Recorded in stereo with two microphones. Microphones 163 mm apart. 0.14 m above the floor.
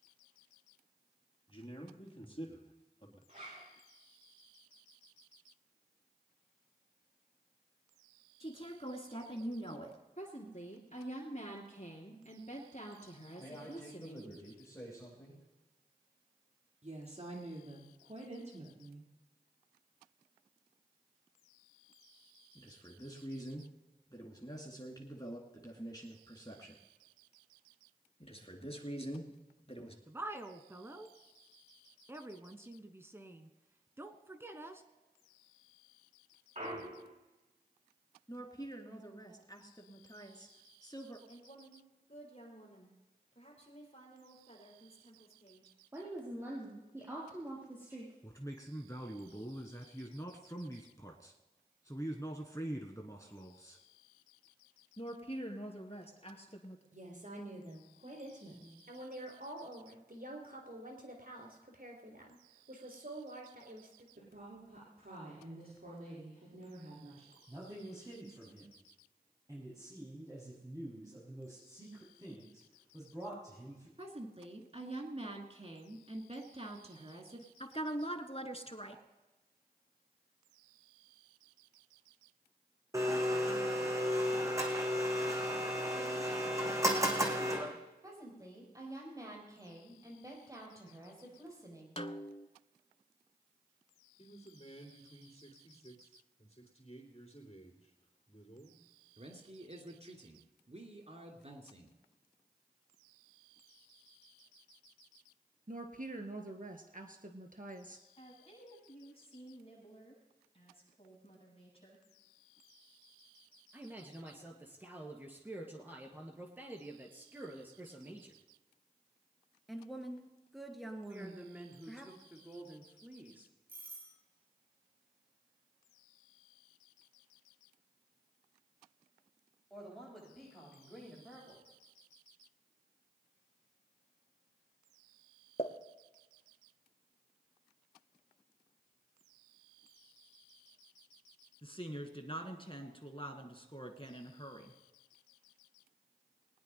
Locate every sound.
1.5 s a man speaking: 35° left (ahead or behind), 3.5 m
3.3 s a zipper: 45° right (ahead or behind), 4 m
8.4 s a woman speaking: 35° left (ahead or behind), 2 m
10.2 s a woman speaking: 45° left (ahead or behind), 3 m
13.4 s a man speaking: 15° left (ahead or behind), 7.5 m
16.8 s a woman speaking: 45° right (ahead or behind), 4 m
22.6 s a man speaking: 25° left (ahead or behind), 1.9 m
28.2 s a man speaking: 40° left (ahead or behind), 2.5 m
30.1 s a woman speaking: 15° right (ahead or behind), 1.1 m
36.5 s a clunk: 45° right (ahead or behind), 3 m
38.3 s a woman speaking: 25° left (ahead or behind), 2.5 m
41.3 s a woman speaking: 40° left (ahead or behind), 5 m
45.9 s a woman speaking: 15° right (ahead or behind), 4 m
48.2 s a man speaking: 20° left (ahead or behind), 1.2 m
55.0 s a woman speaking: 40° left (ahead or behind), 2.5 m
56.9 s a woman speaking: 55° right (ahead or behind), 4.5 m
58.9 s a woman speaking: 65° right (ahead or behind), 3.5 m
64.2 s a woman speaking: 70° right (ahead or behind), 5.5 m
67.5 s a man speaking: 20° right (ahead or behind), 6.5 m
74.0 s a woman speaking: 40° right (ahead or behind), 2 m
77.6 s a woman speaking: 40° left (ahead or behind), 1.4 m
82.9 s a blender: 20° right (ahead or behind), 2 m
88.0 s a woman speaking: 20° right (ahead or behind), 5.5 m
92.0 s a snare drum: 40° left (ahead or behind), 0.6 m
94.2 s a man speaking: 40° left (ahead or behind), 3.5 m
99.2 s a man speaking: 40° right (ahead or behind), 2.5 m
105.7 s a woman speaking: 55° right (ahead or behind), 2 m
108.2 s a woman speaking: 35° left (ahead or behind), 8 m
113.7 s a man speaking: 10° right (ahead or behind), 2.5 m
119.7 s a woman speaking: centre (ahead or behind), 2.0 m
121.1 s a woman speaking: 10° right (ahead or behind), 2.5 m
123.7 s a doorbell: 65° right (ahead or behind), 4.5 m
129.7 s a man speaking: centre (ahead or behind), 9.5 m
135.6 s a pop: 40° left (ahead or behind), 1.4 m
141.6 s a woman speaking: 35° left (ahead or behind), 1.5 m